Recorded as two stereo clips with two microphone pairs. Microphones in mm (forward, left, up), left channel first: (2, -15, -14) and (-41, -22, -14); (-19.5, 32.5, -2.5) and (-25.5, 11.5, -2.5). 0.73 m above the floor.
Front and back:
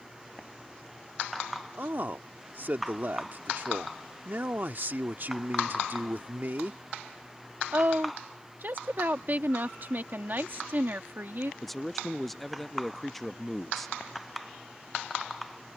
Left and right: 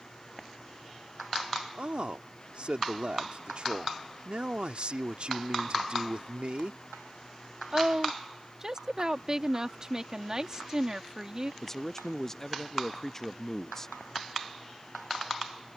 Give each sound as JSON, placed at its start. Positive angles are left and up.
{"t": 1.8, "sound": "a man speaking", "azimuth_deg": -130}
{"t": 7.7, "sound": "a woman speaking", "azimuth_deg": -160}
{"t": 11.6, "sound": "a man speaking", "azimuth_deg": 90}